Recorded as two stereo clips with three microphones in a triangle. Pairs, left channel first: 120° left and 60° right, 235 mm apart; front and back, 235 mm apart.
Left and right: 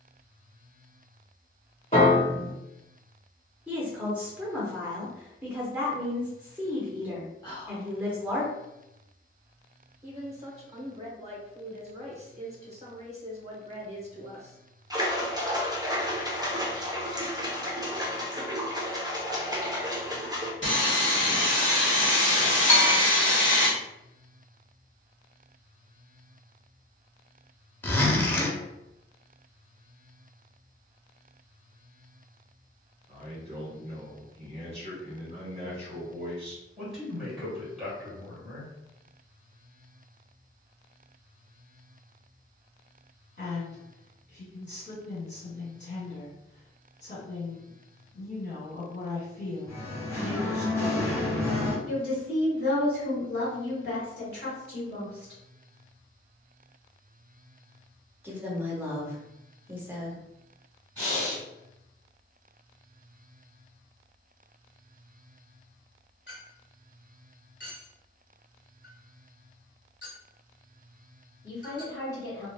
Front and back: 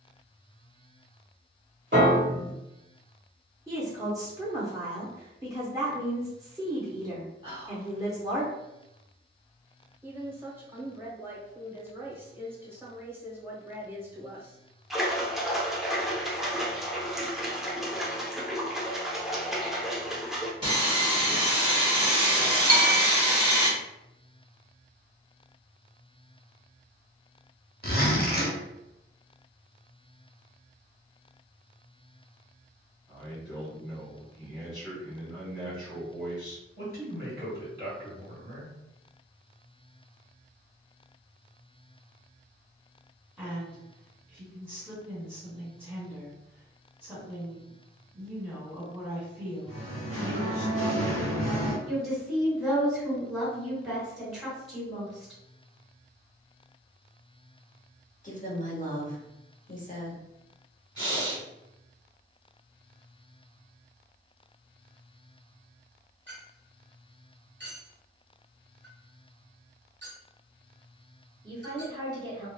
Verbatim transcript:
He is called spermophile because that means seed eater, and he lives large. Even such unbread like food as rice is to some races what bread is to us. I don't know, he answered in an unnatural voice. What do you make of it, Doctor Mortimer? And if you can slip in something tender, something, you know, of what I feel, maybe she... You have deceived those whom love you best and trust you most. Give them my love, he said. You find it hard to get help.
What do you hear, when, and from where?
1.9 s a piano: 170° left, 1.5 m
3.7 s a woman speaking: 135° right, 0.8 m
7.4 s whispering: 155° left, 0.8 m
10.0 s a woman speaking: 105° right, 0.9 m
14.9 s a splash: 95° right, 0.6 m
20.6 s sawing: 120° left, 1.1 m
22.7 s a bell: 165° right, 0.6 m
27.8 s a zipper: 40° left, 0.7 m
33.1 s a man speaking: 90° right, 1.3 m
36.8 s a man speaking: 150° right, 2.0 m
43.4 s a woman speaking: 100° left, 1.8 m
49.7 s singing: 165° right, 1.8 m
51.9 s a woman speaking: 95° left, 1.8 m
58.2 s a woman speaking: 15° left, 0.9 m
61.0 s breathing: 160° right, 1.9 m
66.3 s a clink: 150° left, 1.2 m
71.4 s a woman speaking: 160° left, 1.1 m